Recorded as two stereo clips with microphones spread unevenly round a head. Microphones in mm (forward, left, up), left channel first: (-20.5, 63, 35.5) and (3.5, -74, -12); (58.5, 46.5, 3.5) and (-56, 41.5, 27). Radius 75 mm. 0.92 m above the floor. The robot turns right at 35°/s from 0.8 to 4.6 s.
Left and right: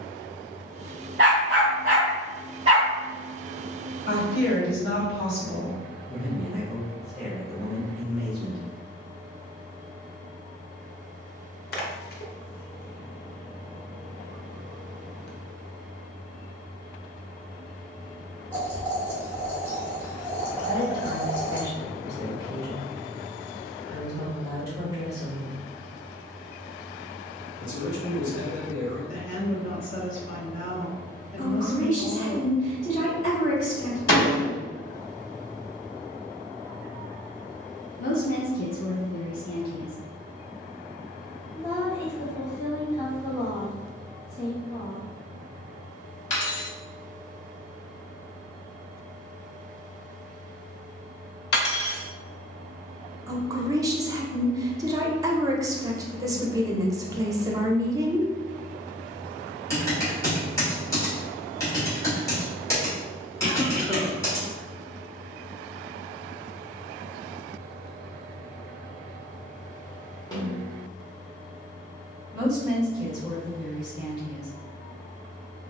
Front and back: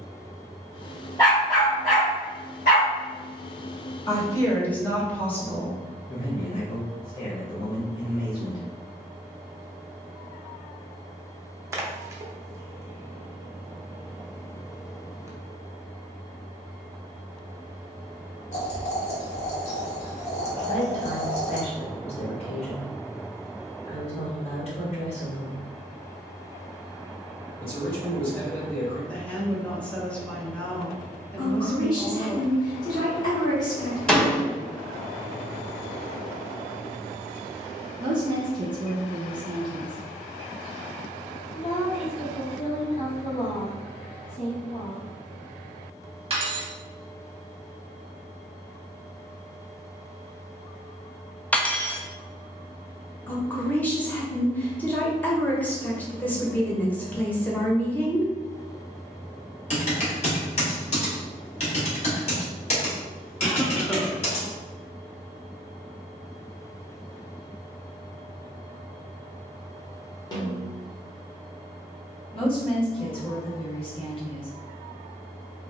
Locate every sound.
1.2 s a dog barking: 70° right, 1.3 m; by 2.9 s 10° right, 1.3 m
4.1 s a woman speaking: 55° left, 1.5 m; by 5.8 s 75° left, 1.5 m
6.1 s a man speaking: 10° right, 0.9 m
11.7 s a splash: 115° left, 0.8 m
18.5 s boiling: 30° left, 1.1 m
20.6 s a woman speaking: 30° left, 2.0 m
27.6 s a man speaking: 65° left, 1.8 m
29.1 s a woman speaking: 65° left, 1.0 m
31.4 s a woman speaking: 55° left, 1.9 m
34.1 s a door slam: 85° left, 1.4 m
38.0 s a woman speaking: 130° left, 0.6 m
41.5 s a woman speaking: 25° left, 0.8 m
46.3 s cutlery clinking: 145° left, 0.9 m
51.5 s cutlery clinking: 80° left, 0.5 m
53.3 s a woman speaking: 55° right, 0.6 m
59.7 s typing on a keyboard: 30° left, 1.5 m
63.4 s a cough: 40° left, 0.8 m
70.3 s a snare drum: 25° left, 1.4 m
72.3 s a woman speaking: 30° left, 1.5 m